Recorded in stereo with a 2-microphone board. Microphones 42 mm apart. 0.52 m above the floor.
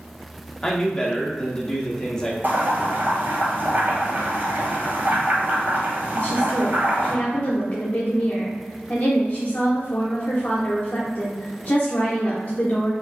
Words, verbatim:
I knew better than to do the things I... She stood. She happened to look in a big mirror, and in it she saw the form of her father reflected, just riding up to the door.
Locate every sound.
0.6 s a man speaking: 15° left (ahead or behind), 0.7 m
2.4 s boiling: 45° right (ahead or behind), 1.5 m
6.2 s a woman speaking: 40° left (ahead or behind), 0.9 m